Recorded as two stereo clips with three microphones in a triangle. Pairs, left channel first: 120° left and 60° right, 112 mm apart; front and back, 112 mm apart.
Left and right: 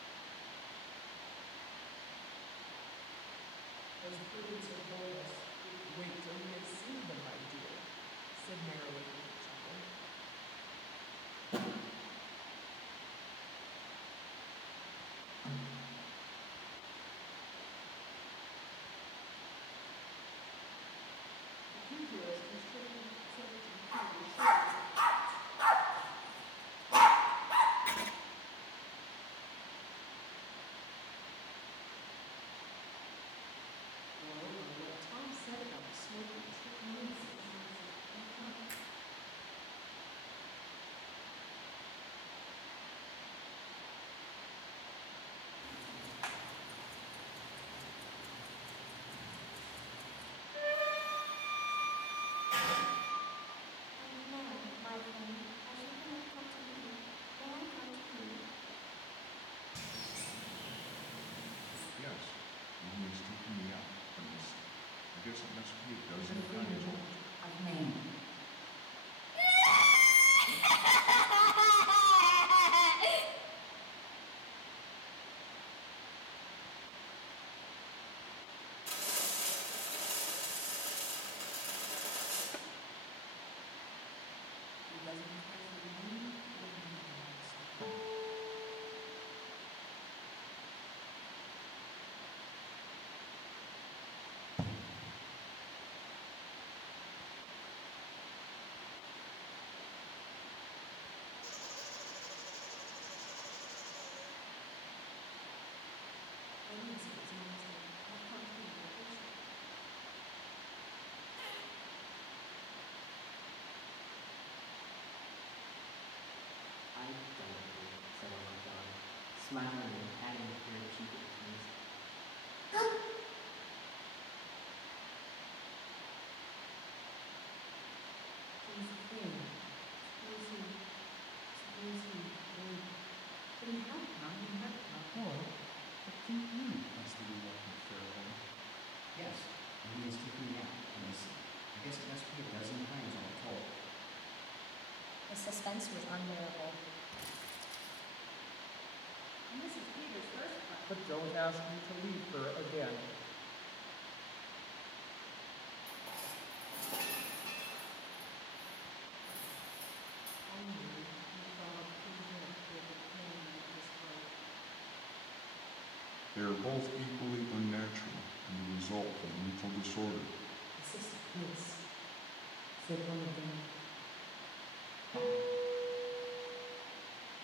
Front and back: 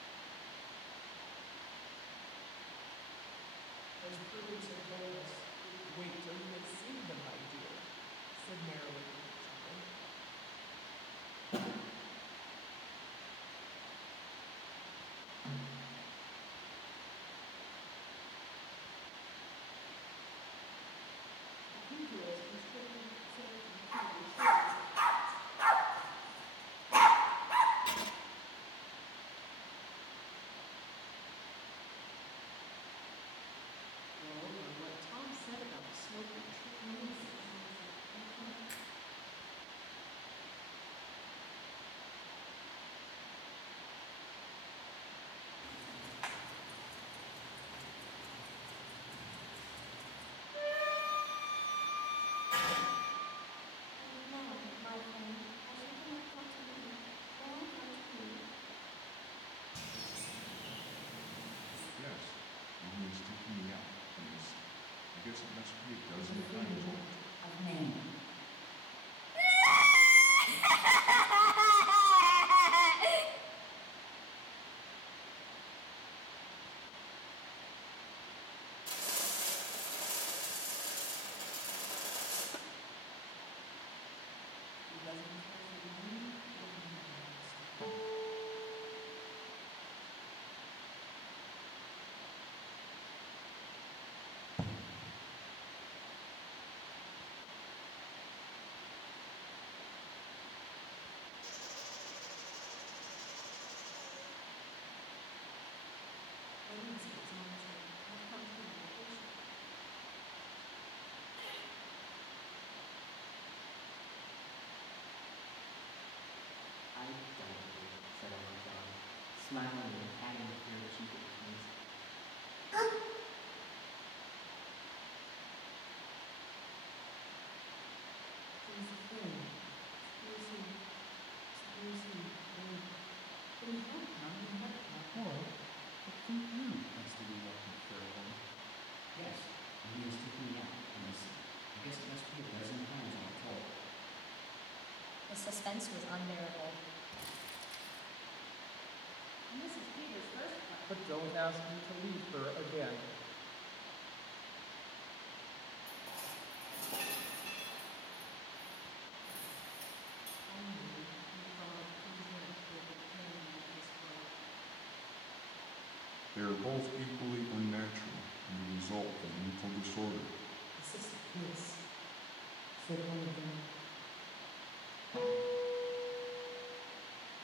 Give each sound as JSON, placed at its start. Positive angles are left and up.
{"t": 4.0, "sound": "a man speaking", "azimuth_deg": -85, "distance_m": 3.5}
{"t": 5.8, "sound": "a woman speaking", "azimuth_deg": -40, "distance_m": 0.9}
{"t": 11.5, "sound": "a thud", "azimuth_deg": -25, "distance_m": 2.5}
{"t": 15.4, "sound": "a snare drum", "azimuth_deg": 150, "distance_m": 1.3}
{"t": 21.7, "sound": "a woman speaking", "azimuth_deg": 25, "distance_m": 3.0}
{"t": 23.9, "sound": "a dog barking", "azimuth_deg": -110, "distance_m": 1.8}
{"t": 27.9, "sound": "writing", "azimuth_deg": 50, "distance_m": 0.6}
{"t": 34.2, "sound": "a woman speaking", "azimuth_deg": -105, "distance_m": 2.5}
{"t": 36.8, "sound": "a woman speaking", "azimuth_deg": -60, "distance_m": 4.5}
{"t": 38.7, "sound": "a finger snap", "azimuth_deg": -100, "distance_m": 1.4}
{"t": 45.6, "sound": "ticking", "azimuth_deg": -100, "distance_m": 2.0}
{"t": 50.5, "sound": "a flute", "azimuth_deg": -15, "distance_m": 4.5}
{"t": 52.5, "sound": "writing", "azimuth_deg": -40, "distance_m": 4.5}
{"t": 54.0, "sound": "a woman speaking", "azimuth_deg": 35, "distance_m": 1.9}
{"t": 59.8, "sound": "a bird", "azimuth_deg": 10, "distance_m": 4.0}
{"t": 62.0, "sound": "a man speaking", "azimuth_deg": -175, "distance_m": 1.2}
{"t": 66.2, "sound": "a woman speaking", "azimuth_deg": 15, "distance_m": 3.0}
{"t": 69.3, "sound": "crying", "azimuth_deg": 110, "distance_m": 0.6}
{"t": 78.9, "sound": "frying", "azimuth_deg": -45, "distance_m": 4.0}
{"t": 82.5, "sound": "tapping", "azimuth_deg": 45, "distance_m": 0.7}
{"t": 84.9, "sound": "a woman speaking", "azimuth_deg": 35, "distance_m": 1.6}
{"t": 87.8, "sound": "a guitar", "azimuth_deg": -45, "distance_m": 1.7}
{"t": 94.6, "sound": "an explosion", "azimuth_deg": -30, "distance_m": 0.8}
{"t": 101.4, "sound": "a squeak", "azimuth_deg": 0, "distance_m": 2.5}
{"t": 106.7, "sound": "a woman speaking", "azimuth_deg": -105, "distance_m": 2.5}
{"t": 111.4, "sound": "laughter", "azimuth_deg": 0, "distance_m": 3.0}
{"t": 116.9, "sound": "a man speaking", "azimuth_deg": -20, "distance_m": 2.5}
{"t": 122.7, "sound": "a gasp", "azimuth_deg": 130, "distance_m": 1.0}
{"t": 128.6, "sound": "a woman speaking", "azimuth_deg": 15, "distance_m": 2.5}
{"t": 135.1, "sound": "a man speaking", "azimuth_deg": -135, "distance_m": 1.3}
{"t": 139.2, "sound": "a man speaking", "azimuth_deg": 10, "distance_m": 4.5}
{"t": 145.3, "sound": "a woman speaking", "azimuth_deg": 85, "distance_m": 1.3}
{"t": 147.1, "sound": "crumpling", "azimuth_deg": 150, "distance_m": 1.8}
{"t": 149.5, "sound": "a woman speaking", "azimuth_deg": -25, "distance_m": 2.5}
{"t": 150.9, "sound": "a woman speaking", "azimuth_deg": 160, "distance_m": 1.2}
{"t": 155.9, "sound": "dishes clattering", "azimuth_deg": -5, "distance_m": 3.0}
{"t": 160.5, "sound": "a woman speaking", "azimuth_deg": -50, "distance_m": 2.5}
{"t": 166.3, "sound": "a man speaking", "azimuth_deg": -175, "distance_m": 1.0}
{"t": 170.8, "sound": "a woman speaking", "azimuth_deg": 20, "distance_m": 2.0}
{"t": 175.1, "sound": "a guitar", "azimuth_deg": -40, "distance_m": 4.0}